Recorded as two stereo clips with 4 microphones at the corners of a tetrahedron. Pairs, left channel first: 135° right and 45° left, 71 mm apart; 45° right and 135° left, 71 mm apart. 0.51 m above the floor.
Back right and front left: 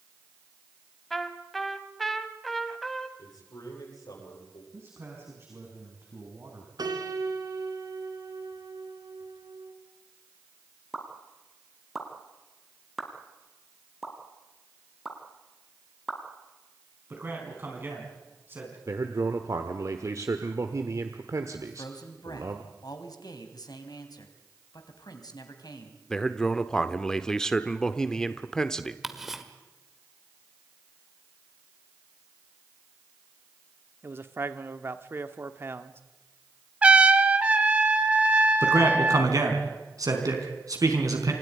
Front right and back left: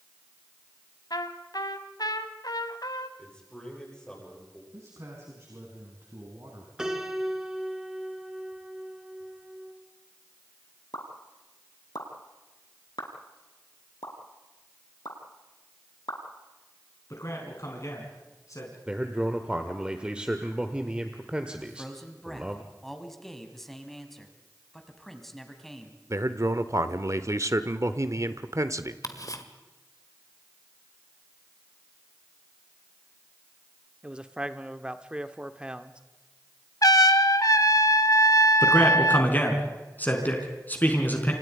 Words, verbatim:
It's spring and summer. This passage led him to a waterfall. But Grant will come again, said. There had grown upon him lately certain bohemian propensities. Frozen breath love. Always gave the same answer, but the prince never came. There had grown upon him lately certain bohemian propensity. It was a fragment of about three or four pounds. But Grant will come again, said Dick, speaking as a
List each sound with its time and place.
1.1 s a trumpet: 45° right, 1.4 m
3.2 s a man speaking: 120° right, 9.5 m
4.7 s a man speaking: 95° left, 5 m
6.8 s a piano: 55° left, 2.5 m
10.9 s a pop: 40° right, 3 m
17.1 s a man speaking: 10° right, 4.5 m
18.9 s a man speaking: 65° left, 1.4 m
21.6 s a man speaking: 130° right, 3 m
26.1 s a man speaking: 145° left, 1.1 m
29.0 s ticking: 40° right, 1.7 m
34.0 s a man speaking: 70° left, 1.1 m
36.8 s a trumpet: 25° right, 1.4 m
38.6 s a man speaking: 15° left, 4.5 m